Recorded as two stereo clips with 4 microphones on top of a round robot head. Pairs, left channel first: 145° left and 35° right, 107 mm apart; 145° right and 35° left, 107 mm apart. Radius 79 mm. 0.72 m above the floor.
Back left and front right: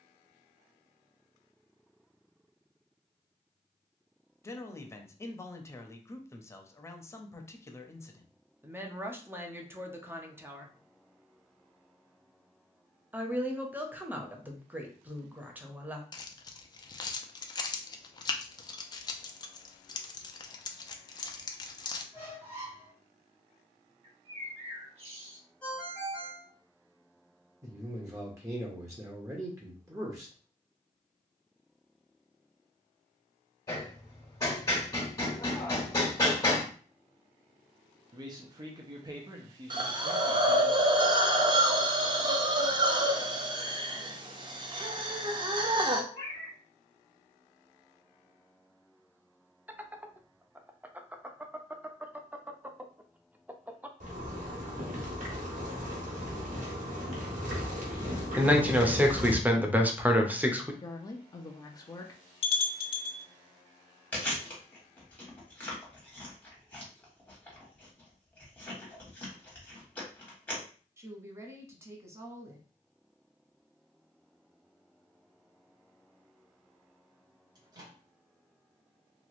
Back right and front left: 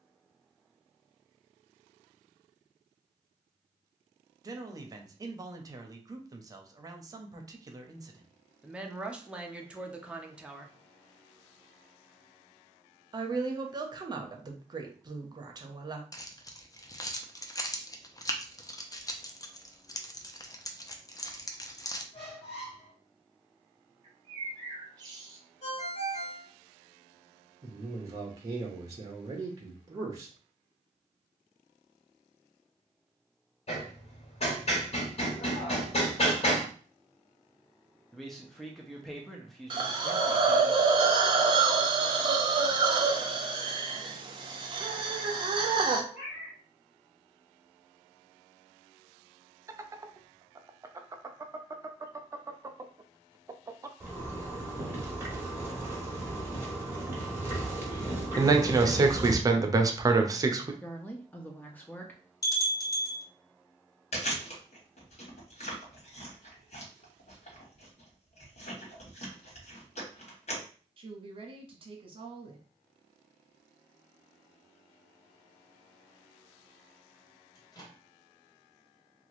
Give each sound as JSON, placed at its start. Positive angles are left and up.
{"t": 4.4, "sound": "a man speaking", "azimuth_deg": 85, "distance_m": 0.7}
{"t": 8.6, "sound": "a woman speaking", "azimuth_deg": -25, "distance_m": 0.7}
{"t": 13.1, "sound": "a woman speaking", "azimuth_deg": 30, "distance_m": 0.9}
{"t": 16.1, "sound": "keys jangling", "azimuth_deg": 175, "distance_m": 0.6}
{"t": 22.1, "sound": "a squeak", "azimuth_deg": -105, "distance_m": 1.3}
{"t": 24.0, "sound": "a bird", "azimuth_deg": -15, "distance_m": 1.2}
{"t": 25.6, "sound": "a ringtone", "azimuth_deg": -140, "distance_m": 1.4}
{"t": 27.6, "sound": "a man speaking", "azimuth_deg": 10, "distance_m": 0.8}
{"t": 33.7, "sound": "hammering", "azimuth_deg": -160, "distance_m": 1.7}
{"t": 38.1, "sound": "a man speaking", "azimuth_deg": -55, "distance_m": 0.7}
{"t": 39.7, "sound": "a hiss", "azimuth_deg": 0, "distance_m": 0.7}
{"t": 46.1, "sound": "a cat meowing", "azimuth_deg": -165, "distance_m": 1.1}
{"t": 49.7, "sound": "laughter", "azimuth_deg": 25, "distance_m": 0.6}
{"t": 54.0, "sound": "a zipper", "azimuth_deg": -35, "distance_m": 1.1}
{"t": 58.4, "sound": "a man speaking", "azimuth_deg": 25, "distance_m": 0.7}
{"t": 60.8, "sound": "a woman speaking", "azimuth_deg": 150, "distance_m": 0.6}
{"t": 62.4, "sound": "a bell", "azimuth_deg": 160, "distance_m": 0.8}
{"t": 64.1, "sound": "chewing", "azimuth_deg": -140, "distance_m": 1.5}
{"t": 71.0, "sound": "a woman speaking", "azimuth_deg": 20, "distance_m": 1.0}
{"t": 77.5, "sound": "a microwave", "azimuth_deg": -90, "distance_m": 1.1}